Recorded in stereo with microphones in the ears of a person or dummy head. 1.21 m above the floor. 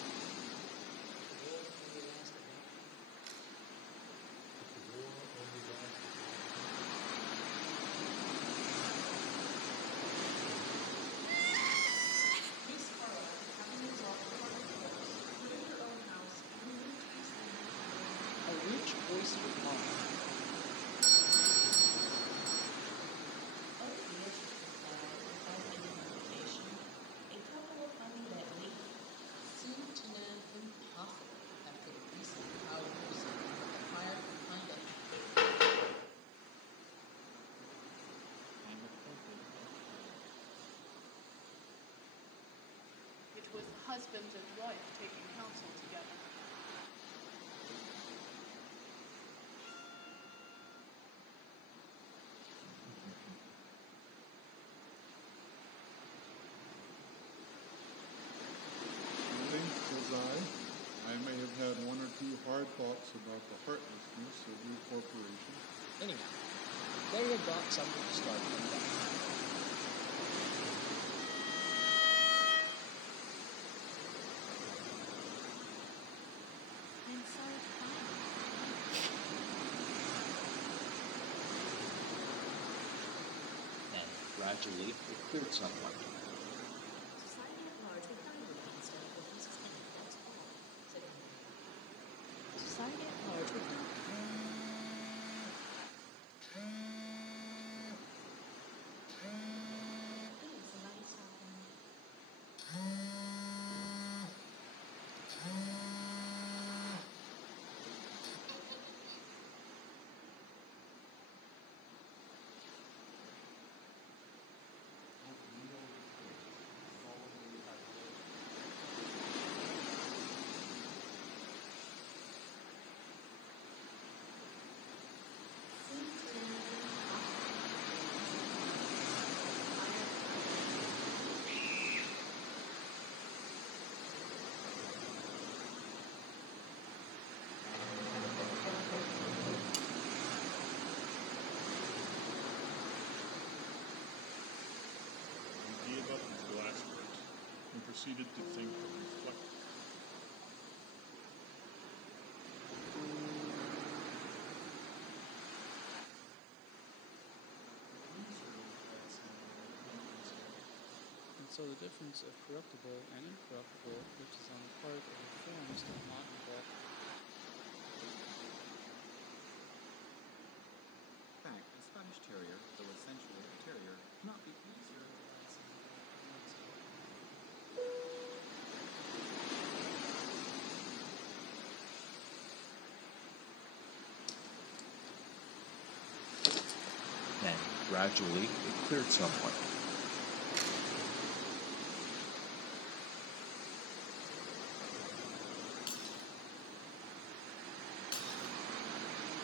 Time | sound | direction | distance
1.2 | a man speaking | 55° left (ahead or behind) | 5 m
3.2 | a camera shutter | 75° right (ahead or behind) | 4 m
4.6 | a man speaking | 10° left (ahead or behind) | 5 m
11.2 | crying | 65° right (ahead or behind) | 1.7 m
12.6 | a woman speaking | 45° left (ahead or behind) | 9 m
18.5 | a woman speaking | 40° left (ahead or behind) | 2.5 m
21.0 | a doorbell | 55° right (ahead or behind) | 1.1 m
23.8 | a woman speaking | 40° right (ahead or behind) | 8.5 m
29.3 | a woman speaking | 25° left (ahead or behind) | 5 m
34.9 | hammering | 75° left (ahead or behind) | 2.5 m
38.6 | a man speaking | 35° right (ahead or behind) | 1.4 m
43.3 | a woman speaking | 15° right (ahead or behind) | 3.5 m
49.6 | a violin | 80° left | 3 m
52.6 | laughter | 65° right (ahead or behind) | 1.3 m
59.3 | a man speaking | 55° right (ahead or behind) | 1.2 m
66.0 | a man speaking | 20° left (ahead or behind) | 0.9 m
71.2 | a violin | 50° left (ahead or behind) | 2.5 m
77.0 | a woman speaking | 35° left (ahead or behind) | 1.3 m
78.9 | tearing paper | 35° right (ahead or behind) | 1.2 m
83.9 | a man speaking | 35° right (ahead or behind) | 2.5 m
87.2 | a woman speaking | 80° left | 5.5 m
92.6 | a woman speaking | 40° left (ahead or behind) | 1.8 m
94.0 | a phone buzzing | centre (ahead or behind) | 2 m
100.4 | a woman speaking | 10° right (ahead or behind) | 5 m
102.6 | a phone buzzing | 25° left (ahead or behind) | 2.0 m
108.5 | a giggle | 20° right (ahead or behind) | 4.5 m
115.2 | a man speaking | 10° left (ahead or behind) | 5 m
125.6 | a woman speaking | 45° right (ahead or behind) | 6 m
131.4 | a scream | 5° right (ahead or behind) | 10 m
137.6 | a squeak | 15° left (ahead or behind) | 4.5 m
139.7 | cutlery clinking | 40° right (ahead or behind) | 1.1 m
145.6 | a man speaking | 60° right (ahead or behind) | 1.3 m
148.4 | a guitar | 50° left (ahead or behind) | 3.5 m
152.9 | a guitar | centre (ahead or behind) | 6.5 m
158.1 | a man speaking | 80° right | 6.5 m
161.4 | a man speaking | 40° left (ahead or behind) | 0.6 m
165.6 | a thud | 35° left (ahead or behind) | 3 m
171.4 | a man speaking | 75° left (ahead or behind) | 1.5 m
174.6 | a man speaking | 75° right (ahead or behind) | 8 m
177.8 | a piano | 20° right (ahead or behind) | 3 m
184.3 | a whoosh | 25° left (ahead or behind) | 0.5 m
187.4 | a man speaking | 15° left (ahead or behind) | 1.0 m
190.5 | a camera shutter | 60° right (ahead or behind) | 2 m
195.9 | breaking glass | 25° left (ahead or behind) | 3.5 m